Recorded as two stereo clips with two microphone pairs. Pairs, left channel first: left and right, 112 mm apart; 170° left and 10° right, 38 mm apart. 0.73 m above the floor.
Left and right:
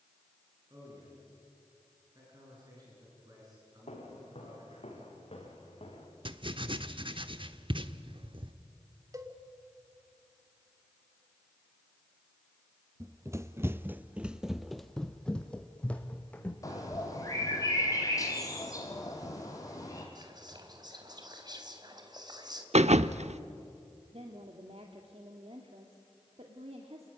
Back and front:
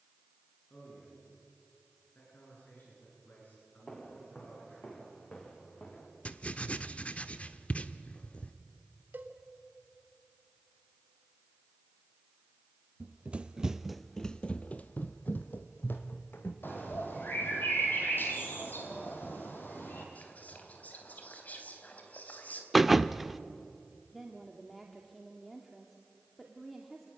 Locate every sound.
0.7 s a man speaking: 145° right, 8 m
3.9 s footsteps: 110° left, 7 m; by 6.1 s 120° left, 7.5 m
6.2 s writing: 130° right, 1.0 m
9.1 s a cowbell: 35° right, 2 m
13.0 s running footsteps: 35° right, 1.0 m; by 16.5 s 165° left, 2 m
16.6 s a bird: 150° left, 4 m
20.1 s whispering: 140° right, 4 m
22.7 s a thud: 90° right, 0.6 m
24.1 s a woman speaking: 95° right, 1.8 m